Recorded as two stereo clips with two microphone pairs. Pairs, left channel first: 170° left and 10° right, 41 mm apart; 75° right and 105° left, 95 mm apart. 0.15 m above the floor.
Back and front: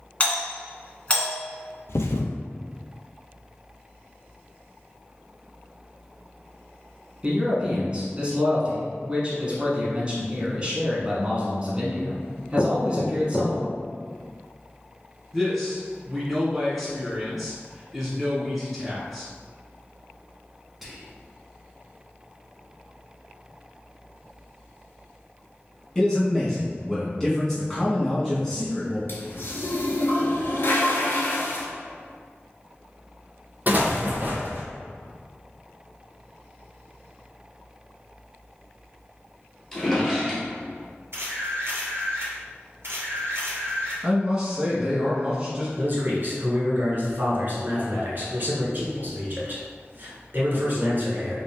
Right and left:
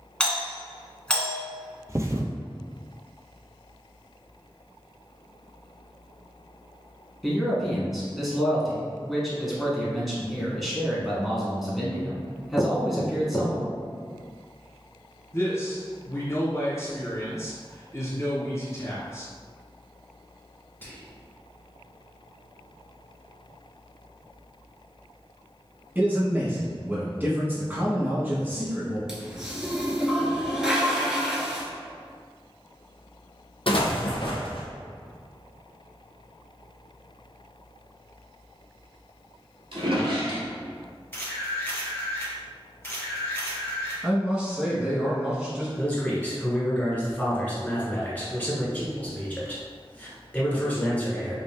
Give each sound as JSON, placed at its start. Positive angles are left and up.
{"t": 0.2, "sound": "a doorbell", "azimuth_deg": -150, "distance_m": 1.9}
{"t": 1.9, "sound": "a thud", "azimuth_deg": 160, "distance_m": 0.5}
{"t": 7.2, "sound": "a man speaking", "azimuth_deg": 15, "distance_m": 1.2}
{"t": 12.6, "sound": "knocking", "azimuth_deg": -140, "distance_m": 1.0}
{"t": 15.3, "sound": "a man speaking", "azimuth_deg": -95, "distance_m": 1.6}
{"t": 20.8, "sound": "whispering", "azimuth_deg": -90, "distance_m": 1.0}
{"t": 25.9, "sound": "a man speaking", "azimuth_deg": 115, "distance_m": 1.4}
{"t": 29.1, "sound": "a toilet flushing", "azimuth_deg": -175, "distance_m": 0.8}
{"t": 33.7, "sound": "an explosion", "azimuth_deg": -55, "distance_m": 0.9}
{"t": 39.7, "sound": "a drawer", "azimuth_deg": 95, "distance_m": 1.4}
{"t": 41.1, "sound": "a camera shutter", "azimuth_deg": -15, "distance_m": 1.9}
{"t": 44.0, "sound": "a man speaking", "azimuth_deg": 40, "distance_m": 1.0}
{"t": 45.8, "sound": "a man speaking", "azimuth_deg": -10, "distance_m": 1.6}